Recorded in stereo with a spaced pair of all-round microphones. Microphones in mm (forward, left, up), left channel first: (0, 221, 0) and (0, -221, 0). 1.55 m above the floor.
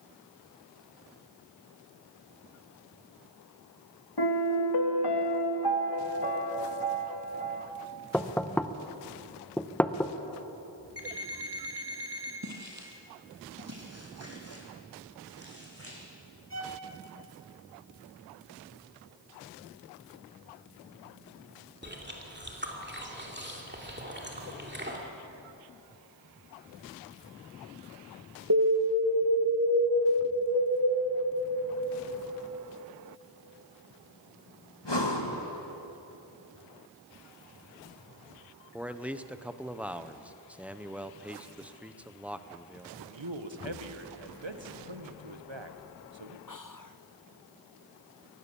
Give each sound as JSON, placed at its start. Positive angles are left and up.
{"t": 4.2, "sound": "a piano", "side_deg": 60, "distance_m": 1.5}
{"t": 8.1, "sound": "knocking", "side_deg": 5, "distance_m": 0.7}
{"t": 11.0, "sound": "an alarm clock", "side_deg": -60, "distance_m": 4.0}
{"t": 12.4, "sound": "footsteps", "side_deg": -40, "distance_m": 2.5}
{"t": 16.5, "sound": "a violin", "side_deg": -35, "distance_m": 3.5}
{"t": 21.8, "sound": "chewing", "side_deg": -25, "distance_m": 2.5}
{"t": 28.5, "sound": "an alarm", "side_deg": -45, "distance_m": 3.0}
{"t": 34.9, "sound": "breathing", "side_deg": 65, "distance_m": 1.9}
{"t": 38.7, "sound": "a man speaking", "side_deg": -5, "distance_m": 0.9}
{"t": 43.0, "sound": "a man speaking", "side_deg": -75, "distance_m": 1.4}
{"t": 46.5, "sound": "whispering", "side_deg": 45, "distance_m": 0.9}